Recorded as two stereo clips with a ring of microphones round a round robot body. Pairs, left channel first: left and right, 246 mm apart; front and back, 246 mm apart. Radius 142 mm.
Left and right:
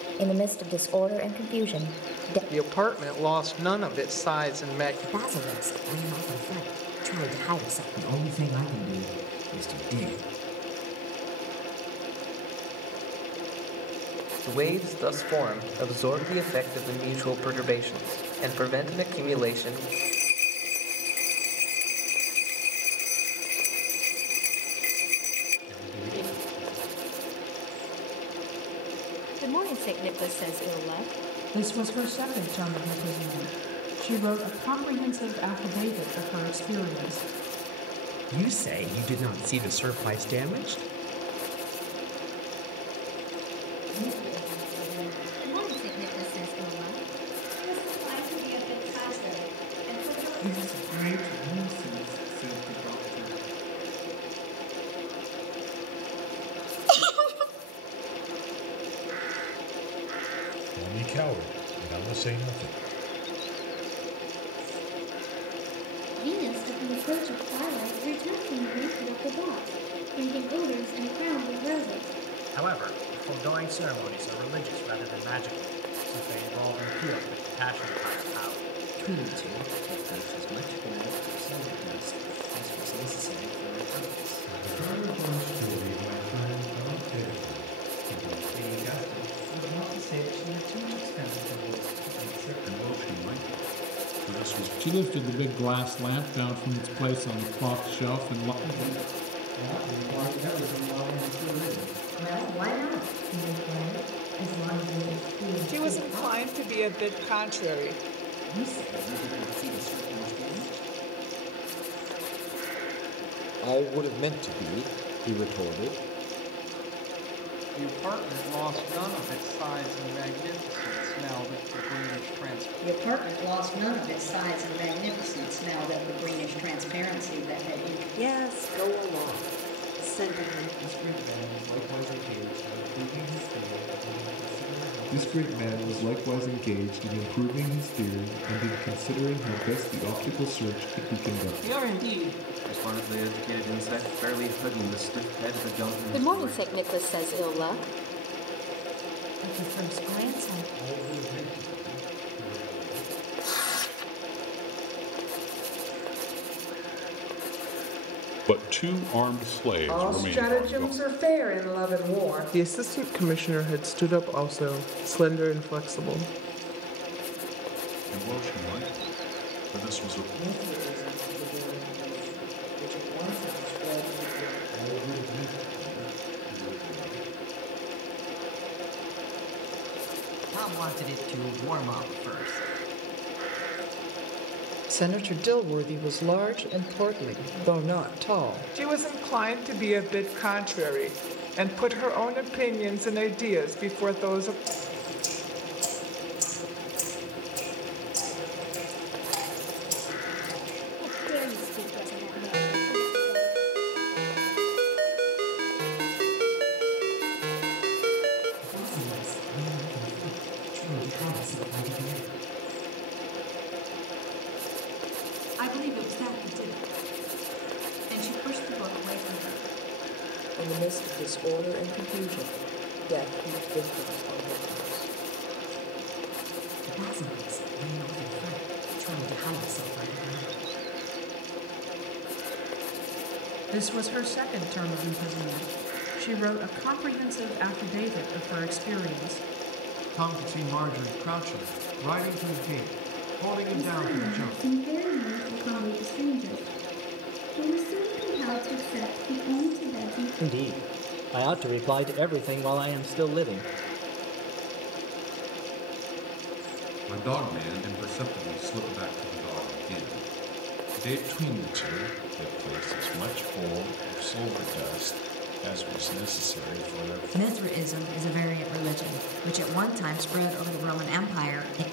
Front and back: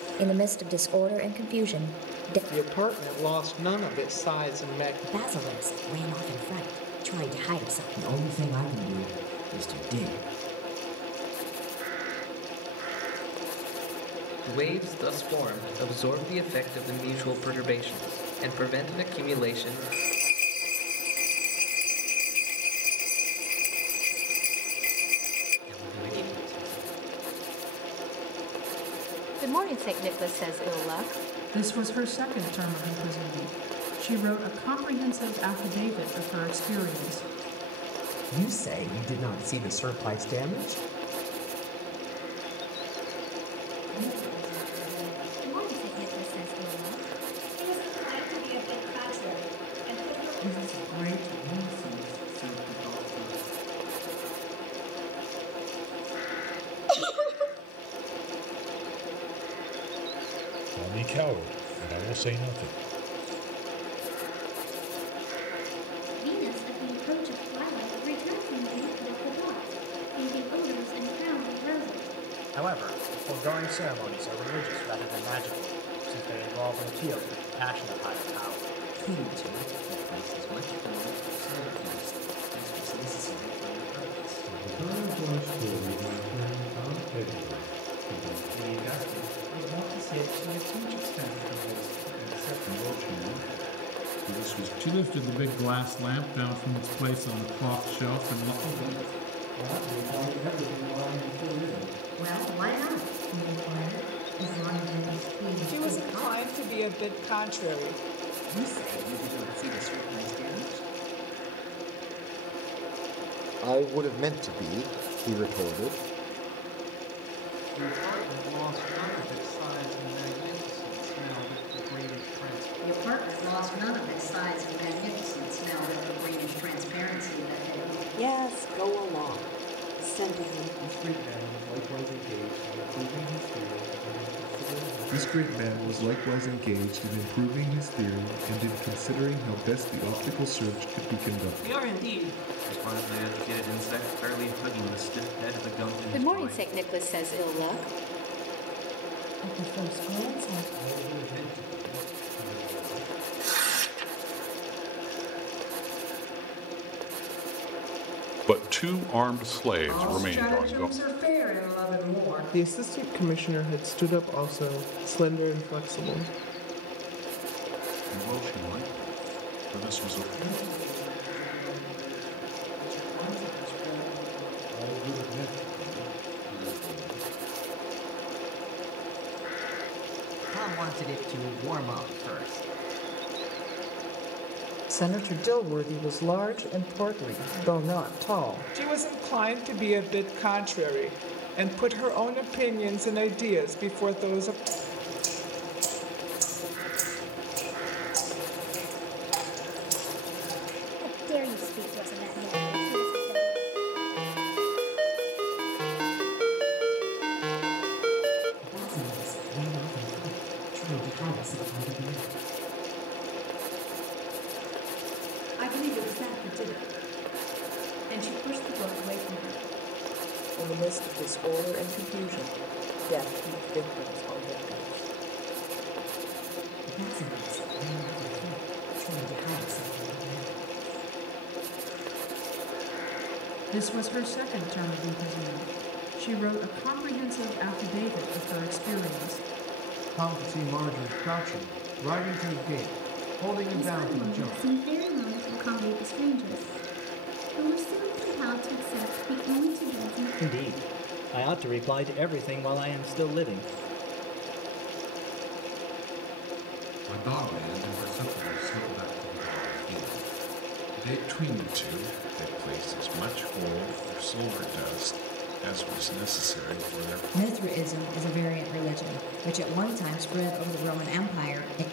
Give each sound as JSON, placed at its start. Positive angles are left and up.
{"t": 0.2, "sound": "a woman speaking", "azimuth_deg": 170, "distance_m": 1.1}
{"t": 2.5, "sound": "a woman speaking", "azimuth_deg": 5, "distance_m": 1.2}
{"t": 5.0, "sound": "a woman speaking", "azimuth_deg": -150, "distance_m": 1.5}
{"t": 8.0, "sound": "a man speaking", "azimuth_deg": -145, "distance_m": 3.0}
{"t": 14.5, "sound": "a man speaking", "azimuth_deg": -15, "distance_m": 1.9}
{"t": 19.9, "sound": "a bell", "azimuth_deg": 55, "distance_m": 0.9}
{"t": 25.7, "sound": "a man speaking", "azimuth_deg": -170, "distance_m": 5.5}
{"t": 29.4, "sound": "a woman speaking", "azimuth_deg": 100, "distance_m": 1.0}
{"t": 31.5, "sound": "a woman speaking", "azimuth_deg": -155, "distance_m": 2.5}
{"t": 38.3, "sound": "a woman speaking", "azimuth_deg": -75, "distance_m": 1.5}
{"t": 43.9, "sound": "a woman speaking", "azimuth_deg": 170, "distance_m": 8.0}
{"t": 45.4, "sound": "a woman speaking", "azimuth_deg": -40, "distance_m": 3.5}
{"t": 47.6, "sound": "a woman speaking", "azimuth_deg": -140, "distance_m": 8.5}
{"t": 50.4, "sound": "a man speaking", "azimuth_deg": -35, "distance_m": 4.0}
{"t": 56.9, "sound": "a giggle", "azimuth_deg": -90, "distance_m": 0.7}
{"t": 60.8, "sound": "a man speaking", "azimuth_deg": 135, "distance_m": 1.6}
{"t": 66.2, "sound": "a woman speaking", "azimuth_deg": -20, "distance_m": 5.0}
{"t": 72.5, "sound": "a man speaking", "azimuth_deg": -110, "distance_m": 2.5}
{"t": 79.0, "sound": "a man speaking", "azimuth_deg": -35, "distance_m": 3.0}
{"t": 84.5, "sound": "a man speaking", "azimuth_deg": -115, "distance_m": 6.0}
{"t": 88.5, "sound": "a man speaking", "azimuth_deg": -145, "distance_m": 7.5}
{"t": 92.6, "sound": "a man speaking", "azimuth_deg": -65, "distance_m": 4.5}
{"t": 94.8, "sound": "a man speaking", "azimuth_deg": 20, "distance_m": 3.0}
{"t": 98.6, "sound": "a man speaking", "azimuth_deg": -135, "distance_m": 7.0}
{"t": 102.2, "sound": "a woman speaking", "azimuth_deg": 170, "distance_m": 4.0}
{"t": 105.7, "sound": "a woman speaking", "azimuth_deg": -50, "distance_m": 1.2}
{"t": 108.5, "sound": "a woman speaking", "azimuth_deg": -155, "distance_m": 5.5}
{"t": 113.6, "sound": "a man speaking", "azimuth_deg": 125, "distance_m": 1.0}
{"t": 117.8, "sound": "a woman speaking", "azimuth_deg": -5, "distance_m": 2.5}
{"t": 122.8, "sound": "a woman speaking", "azimuth_deg": -25, "distance_m": 6.5}
{"t": 128.2, "sound": "a woman speaking", "azimuth_deg": 50, "distance_m": 1.2}
{"t": 130.8, "sound": "a man speaking", "azimuth_deg": -95, "distance_m": 8.5}
{"t": 135.1, "sound": "a man speaking", "azimuth_deg": 155, "distance_m": 3.5}
{"t": 141.6, "sound": "a man speaking", "azimuth_deg": -20, "distance_m": 3.5}
{"t": 146.1, "sound": "a woman speaking", "azimuth_deg": 30, "distance_m": 1.5}
{"t": 149.4, "sound": "a woman speaking", "azimuth_deg": -70, "distance_m": 2.5}
{"t": 150.7, "sound": "a man speaking", "azimuth_deg": 180, "distance_m": 6.5}
{"t": 153.4, "sound": "tearing paper", "azimuth_deg": 165, "distance_m": 1.8}
{"t": 158.5, "sound": "a man speaking", "azimuth_deg": 90, "distance_m": 1.0}
{"t": 159.9, "sound": "a woman speaking", "azimuth_deg": -10, "distance_m": 6.0}
{"t": 162.5, "sound": "a woman speaking", "azimuth_deg": 0, "distance_m": 1.0}
{"t": 168.1, "sound": "a man speaking", "azimuth_deg": 180, "distance_m": 1.9}
{"t": 170.3, "sound": "a woman speaking", "azimuth_deg": -30, "distance_m": 9.5}
{"t": 174.7, "sound": "a man speaking", "azimuth_deg": -85, "distance_m": 7.5}
{"t": 180.5, "sound": "a man speaking", "azimuth_deg": -105, "distance_m": 3.0}
{"t": 184.9, "sound": "a woman speaking", "azimuth_deg": -70, "distance_m": 1.3}
{"t": 188.8, "sound": "a woman speaking", "azimuth_deg": -170, "distance_m": 1.5}
{"t": 194.7, "sound": "dripping", "azimuth_deg": -155, "distance_m": 7.0}
{"t": 201.0, "sound": "a woman speaking", "azimuth_deg": 140, "distance_m": 1.3}
{"t": 202.5, "sound": "a ringtone", "azimuth_deg": -95, "distance_m": 1.1}
{"t": 208.6, "sound": "a woman speaking", "azimuth_deg": -100, "distance_m": 7.0}
{"t": 215.6, "sound": "a woman speaking", "azimuth_deg": -115, "distance_m": 3.5}
{"t": 220.6, "sound": "a woman speaking", "azimuth_deg": 60, "distance_m": 1.2}
{"t": 226.9, "sound": "a woman speaking", "azimuth_deg": -60, "distance_m": 4.0}
{"t": 233.7, "sound": "a woman speaking", "azimuth_deg": -45, "distance_m": 2.5}
{"t": 240.2, "sound": "a man speaking", "azimuth_deg": -100, "distance_m": 2.5}
{"t": 243.7, "sound": "a woman speaking", "azimuth_deg": 165, "distance_m": 5.5}
{"t": 250.4, "sound": "a man speaking", "azimuth_deg": -35, "distance_m": 1.2}
{"t": 257.1, "sound": "a man speaking", "azimuth_deg": 0, "distance_m": 6.5}
{"t": 261.3, "sound": "a man speaking", "azimuth_deg": -155, "distance_m": 1.9}
{"t": 267.3, "sound": "a woman speaking", "azimuth_deg": -55, "distance_m": 2.5}